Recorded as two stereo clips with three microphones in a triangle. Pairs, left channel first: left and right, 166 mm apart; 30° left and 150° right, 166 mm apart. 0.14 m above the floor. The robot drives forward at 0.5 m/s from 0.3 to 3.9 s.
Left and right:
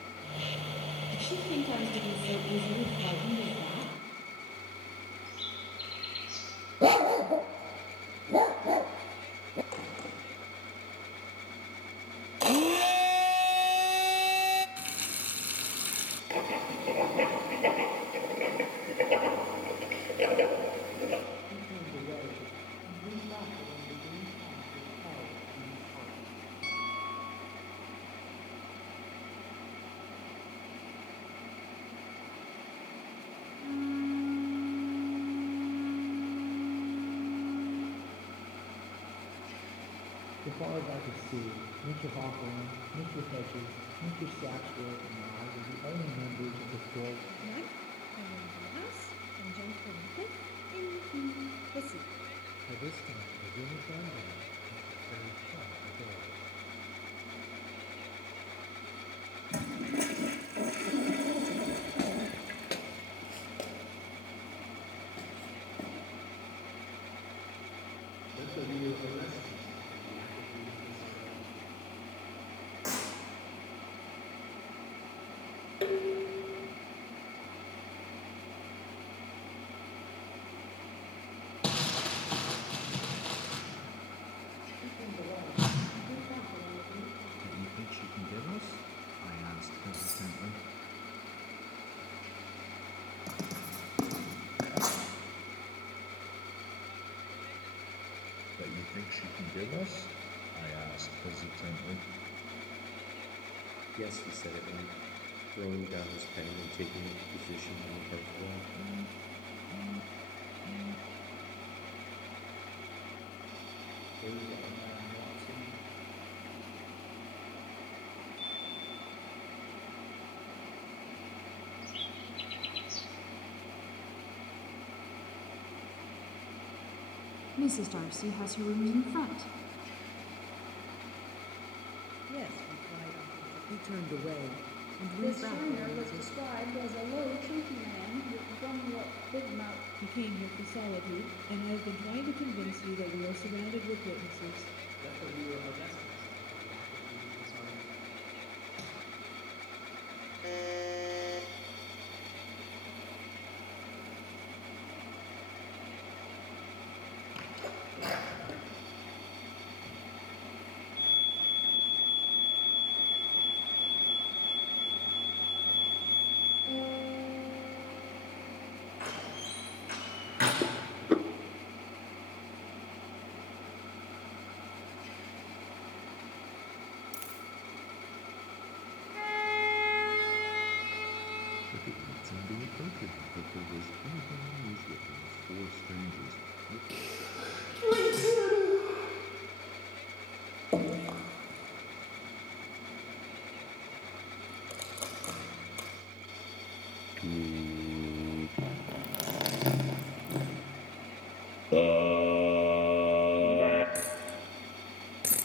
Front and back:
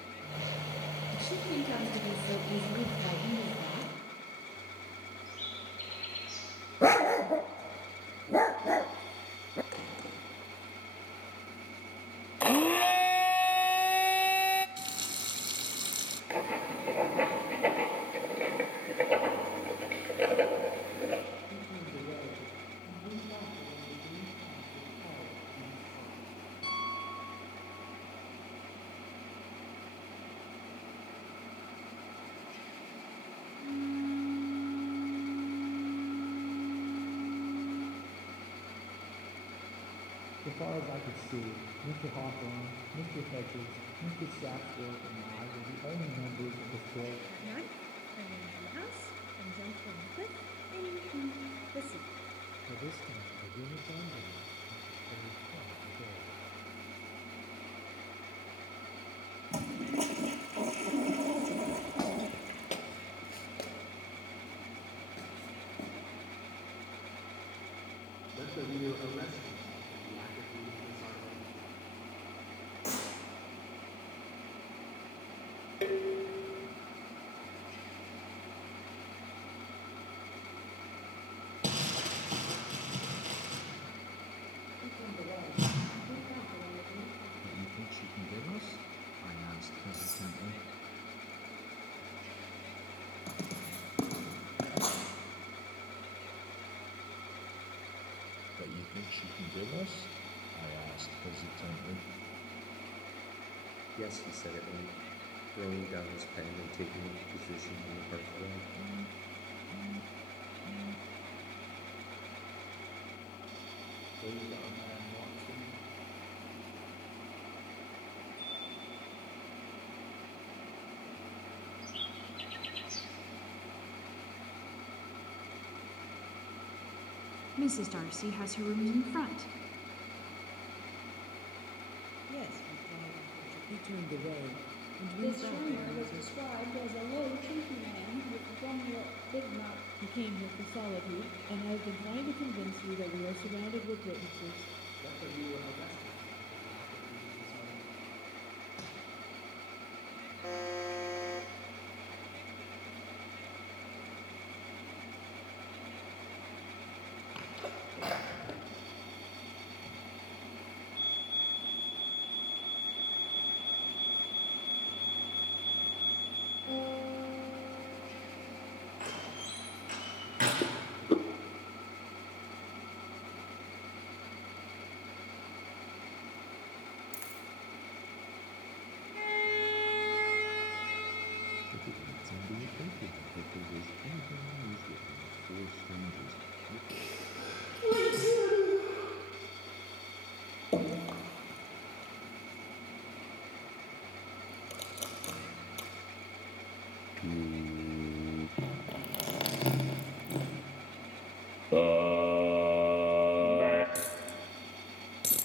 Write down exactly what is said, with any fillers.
Did she think I was to be so easily frightened as that? As far as I could see, Mister Hawthorne, Mister Hedges, Mister Saxworth, and I were the only members of the club. And I, I'm in Glass, and Gentle Fifth, and Pussy. By this time, the room is on down, and the players shut the door. That's the video for lessons. She can give us? I asked hesitantly. But you think she can give us? I asked hesitantly. Yes, he said at length, throwing down his pen and taking a position on the park wall. Laying down there and watching. Missus Darcy has her rooms in front. Yes, replied Arthur. He turned away and went back. This Shermer was described as a low, chunky man with one big mouth. He came here for solitude, and has been trying to convince you that we are surrounded with witnesses. That we were arrested. But it didn't seem to occur to him that there was anything unusual in the four strangers looking. Uh...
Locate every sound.
1.1 s a woman speaking: 40° left, 5.5 m; by 3.9 s 55° left, 4.5 m
5.3 s a bird: 5° right, 5.5 m
6.8 s a dog barking: 40° right, 0.8 m
9.7 s a crack: 35° left, 7 m
12.4 s a blender: 50° right, 0.6 m
14.8 s a running tap: 160° right, 0.8 m
16.3 s writing: 70° right, 2.5 m
21.5 s a woman speaking: 10° right, 5.5 m
26.6 s a piano: 80° left, 2.5 m
33.6 s a flute: 120° right, 7 m
40.5 s a man speaking: 40° right, 3 m
47.3 s a woman speaking: 135° left, 2.5 m
52.7 s a man speaking: 40° left, 1.8 m
59.5 s a toilet flushing: 100° right, 1.7 m
61.7 s footsteps: 110° left, 2 m; by 65.9 s 30° left, 5.5 m
68.3 s a man speaking: 105° left, 7.5 m
72.8 s a clap: 20° right, 8 m
75.8 s dishes clattering: 45° left, 1.2 m
81.6 s crumpling: 175° left, 4.5 m
84.8 s a woman speaking: 65° left, 5.5 m
87.4 s a man speaking: 45° left, 1.5 m
89.9 s cutlery clinking: 100° left, 3 m
93.3 s writing: 25° right, 4 m
98.6 s a man speaking: 155° left, 2 m
104.0 s a man speaking: 95° left, 2.5 m
108.8 s a phone buzzing: straight behind, 1.4 m
114.2 s a man speaking: 80° left, 4.5 m
118.4 s a chime: 10° left, 7 m
121.8 s a bird: 110° left, 1.3 m
127.6 s a woman speaking: 115° left, 1.5 m
132.3 s a woman speaking: 15° right, 3 m
133.7 s a woman speaking: 155° right, 1.9 m
135.2 s a woman speaking: 25° right, 3 m
140.0 s a woman speaking: 85° left, 3 m
145.0 s a man speaking: 25° right, 7 m
148.8 s crumpling: 45° right, 4.5 m
150.4 s a buzzer: 105° left, 4 m
157.3 s a sneeze: 65° right, 5.5 m
160.9 s a fire alarm: 85° right, 9 m
166.7 s a guitar: 70° left, 8.5 m
169.0 s a door slam: 115° right, 7 m
170.6 s dishes clattering: 10° right, 1.3 m
177.1 s a dropped coin: 45° right, 3.5 m
179.1 s a violin: 10° right, 6 m
181.7 s a man speaking: 155° right, 1.8 m
186.9 s a sneeze: straight ahead, 5 m
190.7 s dripping: 15° right, 4 m
197.2 s singing: 10° left, 0.8 m
198.6 s dripping: 30° right, 3 m
201.7 s a scream: 130° left, 3 m
203.9 s a dropped coin: 15° right, 1.0 m